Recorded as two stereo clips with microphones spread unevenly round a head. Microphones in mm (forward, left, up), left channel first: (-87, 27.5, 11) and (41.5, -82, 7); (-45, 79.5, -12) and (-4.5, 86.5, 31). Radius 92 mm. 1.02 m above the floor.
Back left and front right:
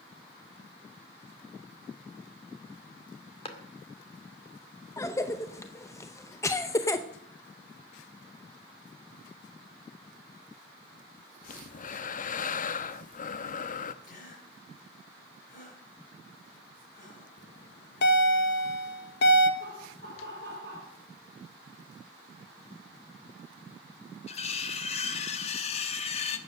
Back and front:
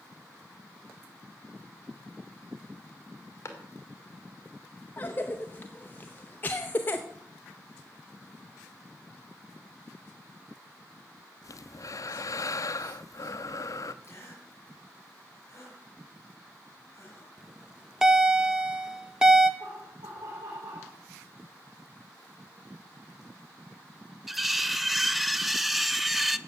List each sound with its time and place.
3.5 s a clap: 165° right, 2 m
5.0 s a cough: 145° right, 0.7 m
11.4 s breathing: straight behind, 0.7 m
14.0 s a gasp: 175° left, 6 m
17.4 s a bell: 115° left, 1.3 m
19.6 s laughter: 5° right, 4 m
24.3 s cutlery clinking: 80° left, 0.8 m